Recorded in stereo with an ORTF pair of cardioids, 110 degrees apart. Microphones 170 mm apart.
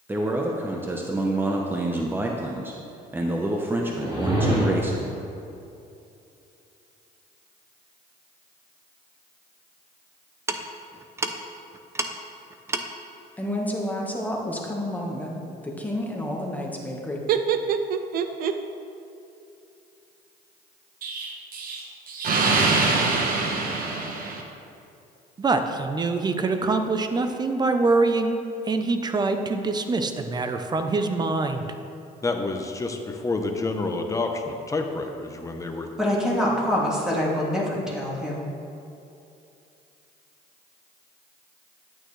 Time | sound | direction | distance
0.1 | a man speaking | 10° right | 0.9 m
4.0 | a whoosh | 25° right | 3.5 m
10.5 | ticking | 15° right | 0.7 m
13.4 | a woman speaking | 10° left | 1.4 m
17.3 | laughter | 65° right | 0.5 m
21.0 | an explosion | 60° right | 1.2 m
25.4 | a man speaking | 25° right | 0.8 m
32.2 | a man speaking | 20° left | 0.9 m
36.0 | a woman speaking | 5° right | 2.5 m